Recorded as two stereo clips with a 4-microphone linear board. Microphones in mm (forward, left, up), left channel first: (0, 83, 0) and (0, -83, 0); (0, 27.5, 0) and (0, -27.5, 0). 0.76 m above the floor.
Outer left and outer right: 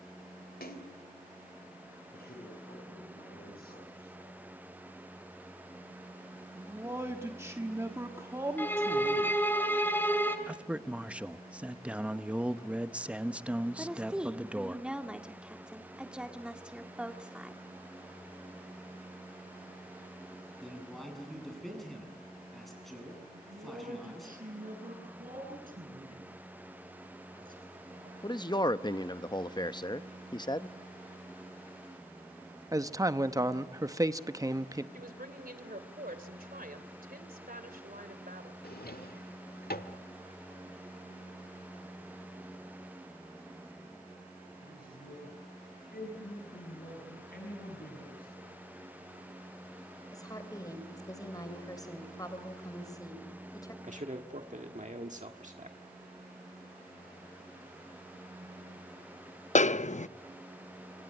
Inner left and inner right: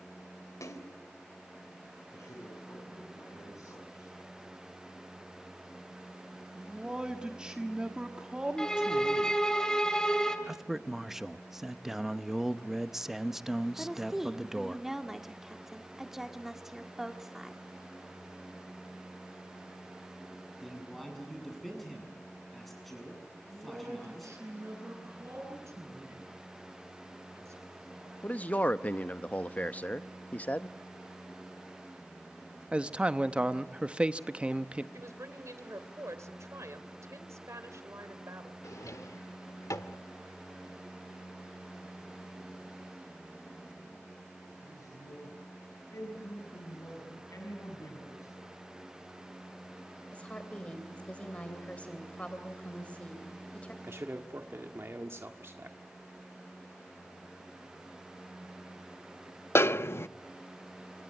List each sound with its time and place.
0.6 s a splash: 80° left, 3 m
2.1 s a man speaking: 80° left, 6 m
6.5 s a man speaking: 15° right (ahead or behind), 1.4 m
8.6 s a violin: 15° left (ahead or behind), 2.5 m
10.5 s a man speaking: 10° right (ahead or behind), 0.8 m
13.8 s a woman speaking: 5° right (ahead or behind), 2 m
20.6 s a man speaking: centre (ahead or behind), 7.5 m
23.3 s a man speaking: 60° right (ahead or behind), 10 m
28.2 s a man speaking: 30° left (ahead or behind), 0.7 m
32.7 s a man speaking: 20° right (ahead or behind), 0.8 m
34.9 s a woman speaking: 70° right (ahead or behind), 2.5 m
38.6 s a drawer: 85° left, 1.3 m
44.6 s a man speaking: 75° left (ahead or behind), 6 m
50.1 s a woman speaking: 25° left (ahead or behind), 3.5 m
53.8 s a man speaking: 50° right (ahead or behind), 1.6 m
59.5 s a snare drum: 50° left (ahead or behind), 0.5 m